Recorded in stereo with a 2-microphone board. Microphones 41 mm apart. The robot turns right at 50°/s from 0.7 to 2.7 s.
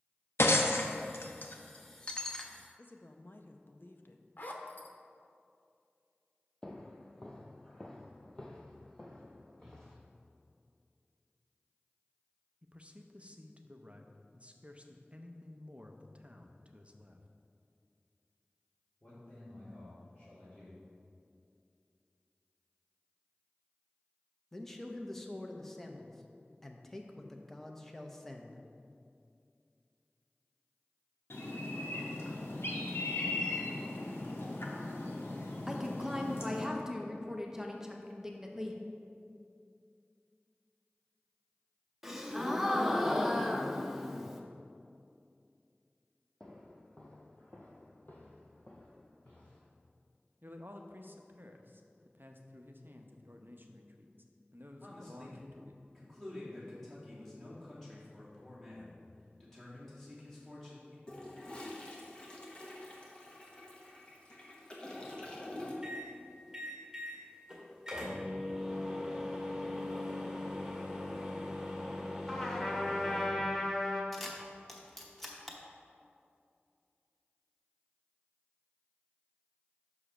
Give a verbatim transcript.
Isabel might have believed it. He perceived the sea to the right and scarcely anything more of the town to his left. What then, my God, shall I do? Then show him the sword and the sandals, and take what the gods shall send. I can climb if I have to, reported Johnny Chuck indignantly. Nearly all the priests of Paris had passed through his hands at the ordination retreats, and those Thomas who belonged to it. Concluding that Kentucky was no country for a poor man, determined to seek his fortune in...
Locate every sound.
0.4 s breaking glass: 85° left, 0.6 m; by 2.5 s 5° left (ahead or behind), 0.6 m
2.8 s a woman speaking: 60° left (ahead or behind), 0.5 m
4.4 s a zipper: 50° left (ahead or behind), 0.6 m
6.6 s footsteps: 15° left (ahead or behind), 1.0 m; by 10.0 s 10° left (ahead or behind), 1.8 m
12.6 s a man speaking: 30° right (ahead or behind), 0.5 m
19.0 s a man speaking: 55° left (ahead or behind), 2.5 m
24.5 s a man speaking: 10° left (ahead or behind), 0.7 m
31.3 s a bird: 80° left, 0.9 m
35.7 s a woman speaking: 15° right (ahead or behind), 0.7 m
42.0 s a gasp: 10° right (ahead or behind), 0.6 m
46.4 s footsteps: 20° left (ahead or behind), 1.5 m; by 49.6 s 35° left (ahead or behind), 2.5 m
50.4 s a man speaking: 55° right (ahead or behind), 0.6 m
54.8 s a man speaking: 10° left (ahead or behind), 2.5 m
61.1 s a toilet flushing: 25° left (ahead or behind), 1.1 m
65.8 s a microwave: 5° right (ahead or behind), 2 m
72.3 s a trumpet: 10° left (ahead or behind), 1.0 m
74.1 s a camera shutter: 5° left (ahead or behind), 0.9 m